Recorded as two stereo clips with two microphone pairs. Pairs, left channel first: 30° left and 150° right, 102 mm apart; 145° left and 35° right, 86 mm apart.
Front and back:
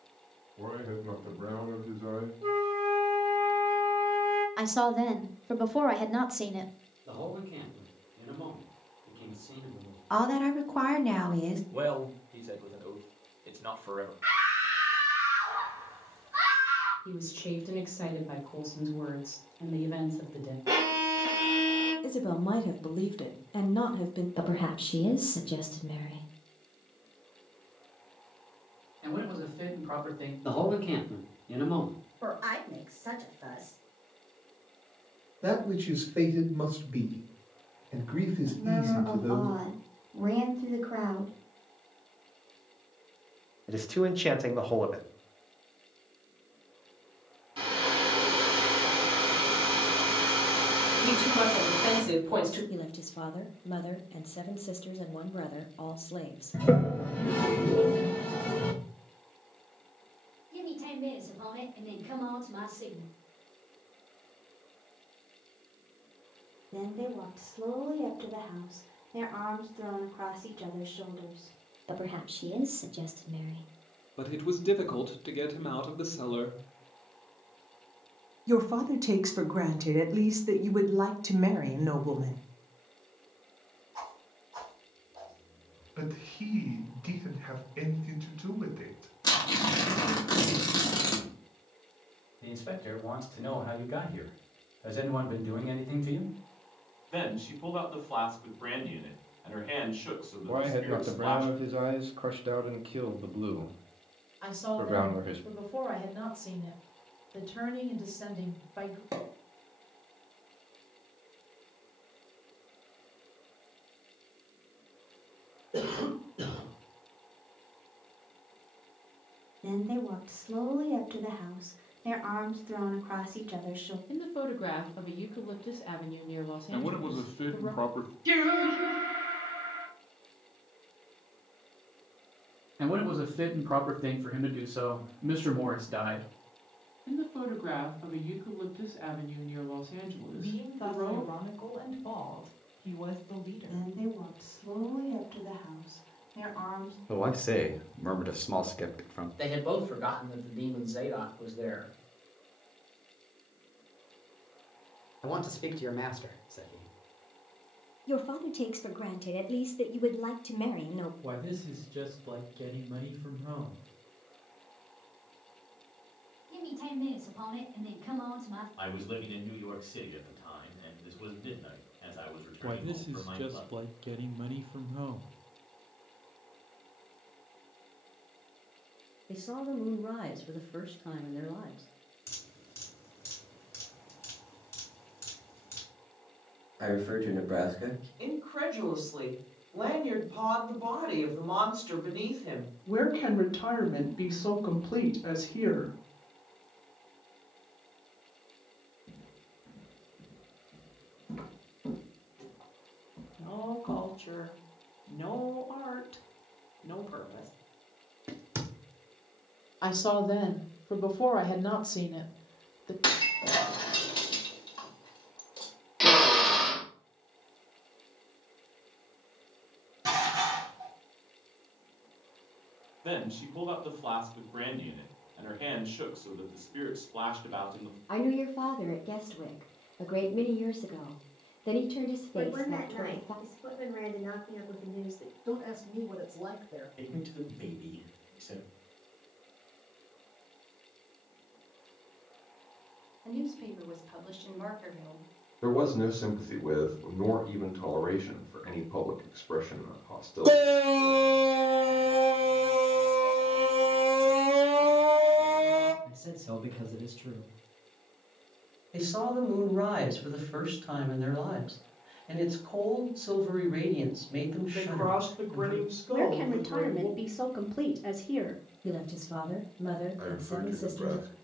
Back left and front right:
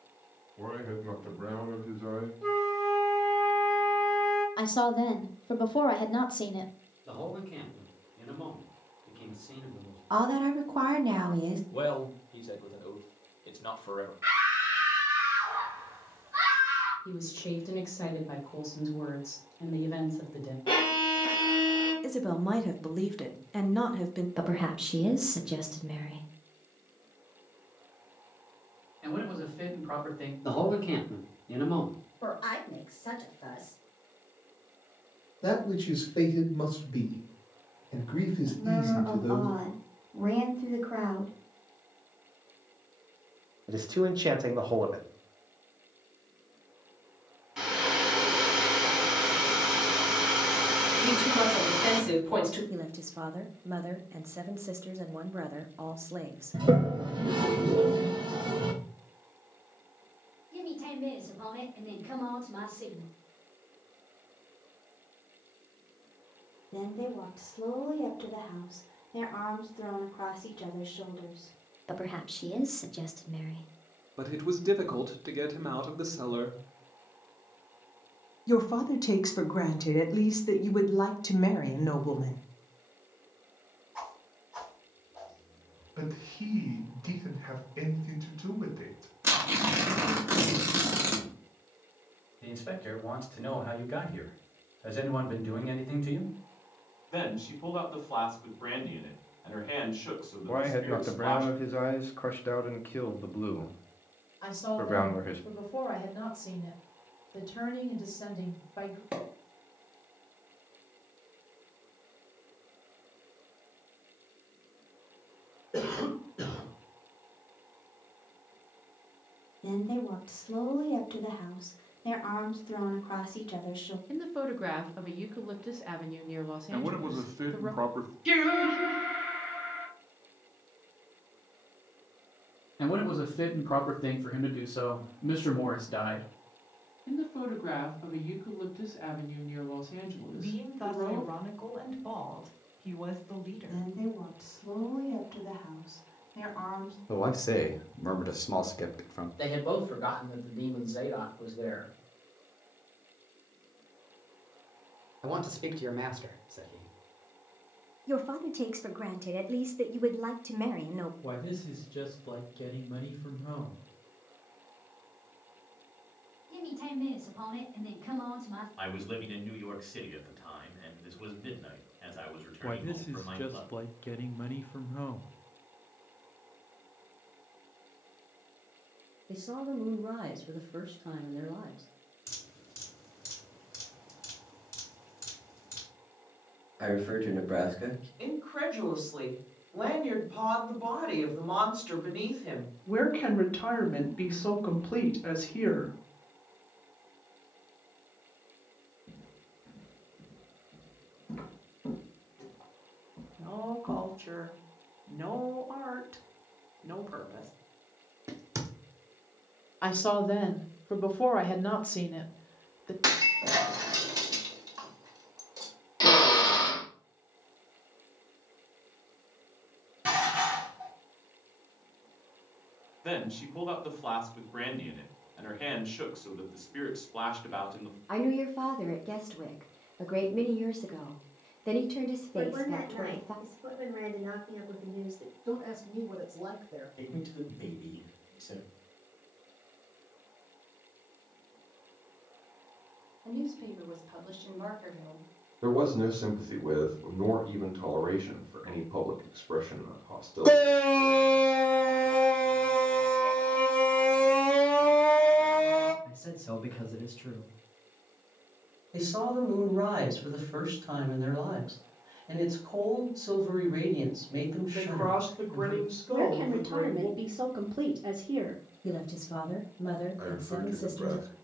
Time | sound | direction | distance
0.6 | a man speaking | 125° right | 2.5 m
2.4 | a flute | 125° right | 1.3 m
4.6 | a woman speaking | 125° left | 0.7 m
7.0 | a man speaking | 125° right | 2 m
10.1 | a woman speaking | 55° right | 0.8 m
11.7 | a man speaking | 140° left | 1.0 m
14.2 | a scream | 90° right | 1.6 m
17.1 | a woman speaking | 95° left | 1.8 m
20.7 | a violin | 155° left | 1.2 m
22.0 | a woman speaking | 60° left | 0.8 m
24.4 | a woman speaking | 50° left | 0.7 m
29.0 | a man speaking | 105° right | 3 m
30.4 | a man speaking | 105° left | 1.9 m
32.2 | a woman speaking | 145° left | 1.7 m
35.4 | a man speaking | 140° left | 1.9 m
38.5 | a woman speaking | 100° right | 2.5 m
43.7 | a man speaking | 65° right | 0.8 m
47.6 | a hair dryer | 120° right | 3 m
51.0 | a woman speaking | 110° right | 3.5 m
52.7 | a woman speaking | 25° left | 0.7 m
56.5 | a toilet flushing | 45° right | 0.8 m
60.5 | a woman speaking | 95° right | 3 m
66.7 | a woman speaking | 150° left | 1.1 m
71.9 | a woman speaking | 130° right | 0.8 m
74.2 | a man speaking | 15° left | 0.8 m
78.5 | a woman speaking | 160° left | 0.7 m
84.0 | a whoosh | 115° right | 2.5 m
86.0 | a man speaking | 80° right | 3 m
89.2 | tearing paper | 10° left | 1.0 m
92.4 | a man speaking | 80° left | 3 m
97.1 | a man speaking | 110° left | 2.5 m
100.5 | a man speaking | 155° right | 0.8 m
104.4 | a woman speaking | 110° left | 2.5 m
109.1 | a pop | 105° right | 0.9 m
115.7 | a cough | 135° right | 1.4 m
119.6 | a woman speaking | 135° left | 1.4 m
124.1 | a woman speaking | 50° left | 0.6 m
126.7 | a man speaking | 10° left | 0.7 m
128.2 | singing | 110° right | 2.5 m
132.8 | a man speaking | 150° left | 0.9 m
137.1 | a woman speaking | 100° left | 2.5 m
140.3 | a woman speaking | 55° left | 1.6 m
143.7 | a woman speaking | 95° left | 2.5 m
147.1 | a man speaking | 105° left | 0.7 m
149.4 | a man speaking | 115° left | 1.9 m
155.2 | a man speaking | 15° right | 0.9 m
158.1 | a woman speaking | 25° left | 0.7 m
161.2 | a man speaking | 160° left | 1.1 m
166.5 | a woman speaking | 95° right | 3.5 m
168.8 | a man speaking | 65° left | 2 m
172.6 | a man speaking | 155° right | 0.5 m
179.3 | a woman speaking | 55° right | 0.7 m
182.3 | dripping | 90° left | 3 m
186.8 | a man speaking | 110° right | 2.5 m
188.2 | a woman speaking | 110° right | 3 m
192.9 | a woman speaking | 75° left | 1.3 m
199.1 | footsteps | 15° right | 1.6 m
203.4 | a woman speaking | 25° left | 1.0 m
208.3 | a crack | 90° right | 0.7 m
209.8 | a woman speaking | 75° left | 0.8 m
213.0 | breaking glass | 5° right | 1.1 m
216.0 | a drill | 120° left | 1.0 m
220.1 | dishes clattering | 105° right | 1.7 m
223.0 | a man speaking | 130° right | 1.5 m
228.1 | a woman speaking | 65° left | 0.8 m
232.3 | a woman speaking | 30° right | 1.1 m
235.4 | a woman speaking | 70° right | 2.5 m
237.0 | a man speaking | 110° left | 2.5 m
243.2 | a woman speaking | 70° right | 1.4 m
245.6 | a man speaking | 45° right | 1.1 m
250.4 | a shout | 140° right | 0.8 m
256.0 | a man speaking | 145° right | 1.9 m
258.9 | a woman speaking | 75° right | 3 m
264.7 | a woman speaking | 90° right | 3 m
266.1 | a woman speaking | 60° right | 0.6 m
268.8 | a woman speaking | 105° left | 1.7 m
270.2 | a man speaking | 85° right | 1.0 m